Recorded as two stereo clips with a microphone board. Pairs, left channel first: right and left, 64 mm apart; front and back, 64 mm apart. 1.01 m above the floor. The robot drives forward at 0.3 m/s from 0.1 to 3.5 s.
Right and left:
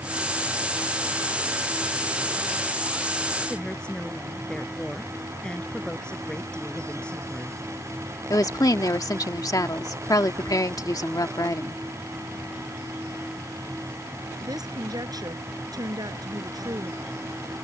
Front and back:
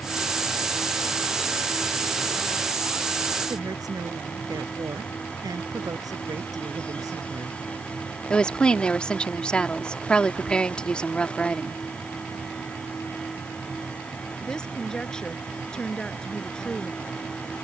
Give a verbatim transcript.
It hurts no one, therefore, and provokes a great deal of innocent mirth. It was plain they were cinching their saddles, probably preparing to do some rough riding. This conjecture turned out to be the truth.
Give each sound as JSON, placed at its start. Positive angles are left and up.
{"t": 3.5, "sound": "a woman speaking", "azimuth_deg": -165}
{"t": 8.3, "sound": "a woman speaking", "azimuth_deg": -70}
{"t": 14.4, "sound": "a woman speaking", "azimuth_deg": 80}